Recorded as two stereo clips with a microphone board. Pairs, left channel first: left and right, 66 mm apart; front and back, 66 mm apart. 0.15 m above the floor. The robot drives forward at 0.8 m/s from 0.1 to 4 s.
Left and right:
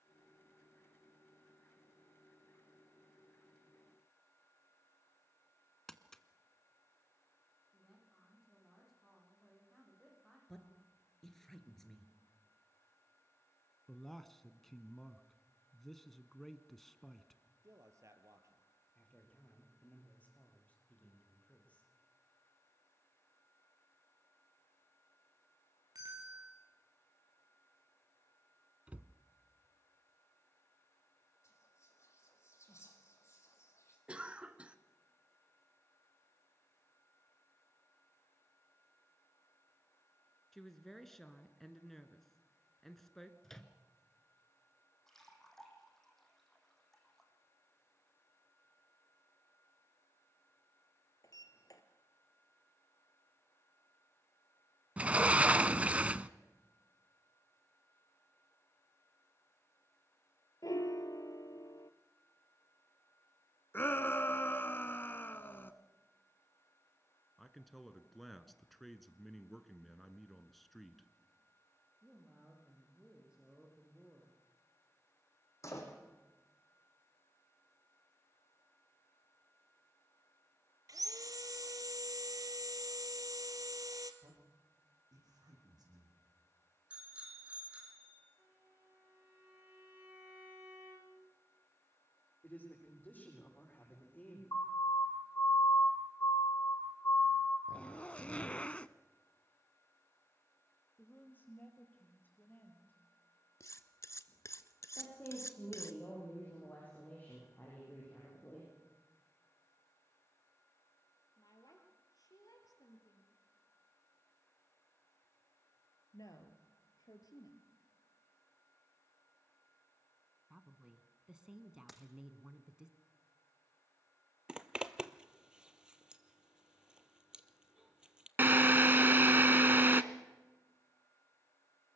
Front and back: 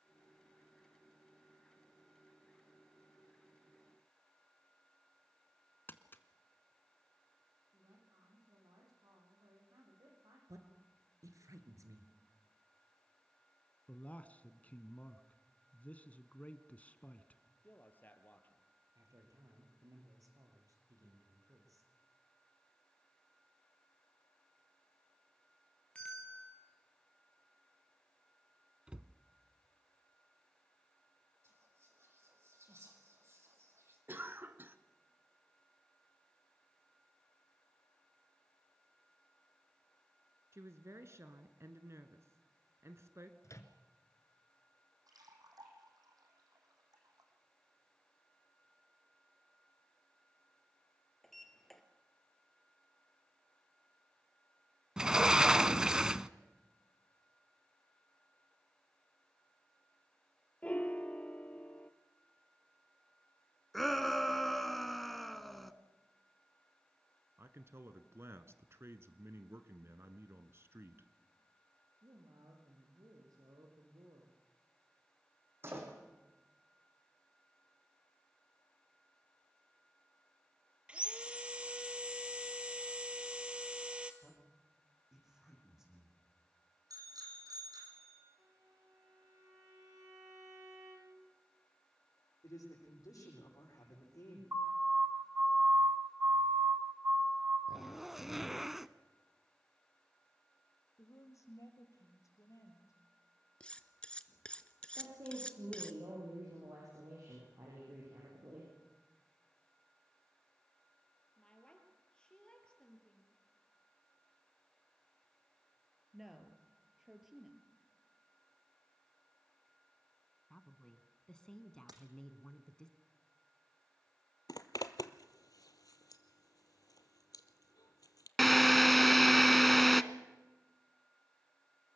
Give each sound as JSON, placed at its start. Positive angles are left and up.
{"t": 5.9, "sound": "crumpling", "azimuth_deg": 10, "distance_m": 1.0}
{"t": 7.7, "sound": "a woman speaking", "azimuth_deg": 180, "distance_m": 9.0}
{"t": 10.5, "sound": "a man speaking", "azimuth_deg": 170, "distance_m": 2.5}
{"t": 13.9, "sound": "a man speaking", "azimuth_deg": 5, "distance_m": 1.1}
{"t": 17.6, "sound": "a man speaking", "azimuth_deg": -60, "distance_m": 3.0}
{"t": 18.9, "sound": "a man speaking", "azimuth_deg": 155, "distance_m": 4.5}
{"t": 25.9, "sound": "a bell", "azimuth_deg": -70, "distance_m": 4.0}
{"t": 28.9, "sound": "a cupboard door", "azimuth_deg": -125, "distance_m": 0.6}
{"t": 31.4, "sound": "whispering", "azimuth_deg": 135, "distance_m": 5.0}
{"t": 34.1, "sound": "a cough", "azimuth_deg": -150, "distance_m": 1.3}
{"t": 40.5, "sound": "a woman speaking", "azimuth_deg": 175, "distance_m": 1.7}
{"t": 43.4, "sound": "a microwave", "azimuth_deg": 5, "distance_m": 1.5}
{"t": 45.1, "sound": "a splash", "azimuth_deg": 175, "distance_m": 4.0}
{"t": 51.2, "sound": "a sliding door", "azimuth_deg": 90, "distance_m": 1.9}
{"t": 55.0, "sound": "a sliding door", "azimuth_deg": -115, "distance_m": 0.5}
{"t": 60.6, "sound": "a piano", "azimuth_deg": 70, "distance_m": 1.0}
{"t": 63.7, "sound": "a shout", "azimuth_deg": 85, "distance_m": 1.2}
{"t": 67.4, "sound": "a man speaking", "azimuth_deg": 175, "distance_m": 1.5}
{"t": 72.0, "sound": "a man speaking", "azimuth_deg": -170, "distance_m": 4.5}
{"t": 75.6, "sound": "a door slam", "azimuth_deg": 130, "distance_m": 4.5}
{"t": 80.9, "sound": "sawing", "azimuth_deg": -105, "distance_m": 1.5}
{"t": 84.2, "sound": "a man speaking", "azimuth_deg": -95, "distance_m": 8.5}
{"t": 86.9, "sound": "a bicycle bell", "azimuth_deg": -160, "distance_m": 4.5}
{"t": 88.4, "sound": "a violin", "azimuth_deg": -155, "distance_m": 7.0}
{"t": 92.4, "sound": "a man speaking", "azimuth_deg": 25, "distance_m": 8.5}
{"t": 94.5, "sound": "a siren", "azimuth_deg": 125, "distance_m": 8.0}
{"t": 97.7, "sound": "a zipper", "azimuth_deg": 100, "distance_m": 0.5}
{"t": 101.0, "sound": "a woman speaking", "azimuth_deg": 30, "distance_m": 4.0}
{"t": 103.6, "sound": "cutlery clinking", "azimuth_deg": 70, "distance_m": 0.9}
{"t": 105.0, "sound": "a woman speaking", "azimuth_deg": 155, "distance_m": 8.0}
{"t": 111.4, "sound": "a woman speaking", "azimuth_deg": 75, "distance_m": 4.0}
{"t": 116.1, "sound": "a woman speaking", "azimuth_deg": 95, "distance_m": 3.0}
{"t": 120.5, "sound": "a woman speaking", "azimuth_deg": -45, "distance_m": 1.3}
{"t": 121.9, "sound": "a dropped coin", "azimuth_deg": 180, "distance_m": 2.0}
{"t": 124.5, "sound": "a zipper", "azimuth_deg": -15, "distance_m": 0.9}
{"t": 128.4, "sound": "a drill", "azimuth_deg": -85, "distance_m": 0.8}